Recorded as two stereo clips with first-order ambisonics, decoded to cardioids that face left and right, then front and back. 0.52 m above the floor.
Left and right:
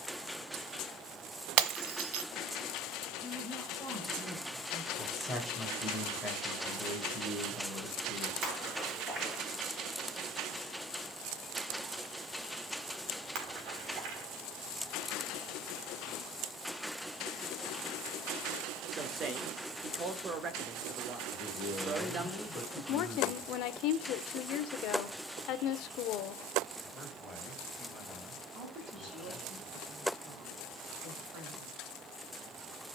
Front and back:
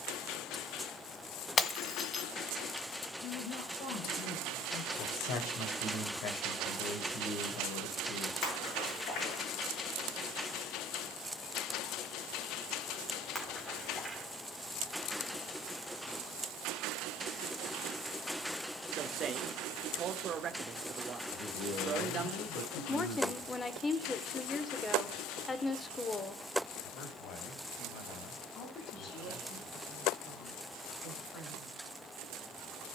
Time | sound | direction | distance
1.6 | breaking glass | 75° right | 1.1 m
3.2 | a woman speaking | 15° right | 9.5 m
5.0 | a man speaking | 10° right | 2.5 m
8.4 | a splash | 25° right | 8.5 m
13.3 | a splash | 85° right | 3.5 m
19.0 | a man speaking | 130° right | 1.6 m
21.3 | a man speaking | 5° right | 3 m
22.9 | a woman speaking | 70° left | 1.1 m
26.8 | a man speaking | 15° left | 3.5 m
28.6 | a woman speaking | 50° right | 4.5 m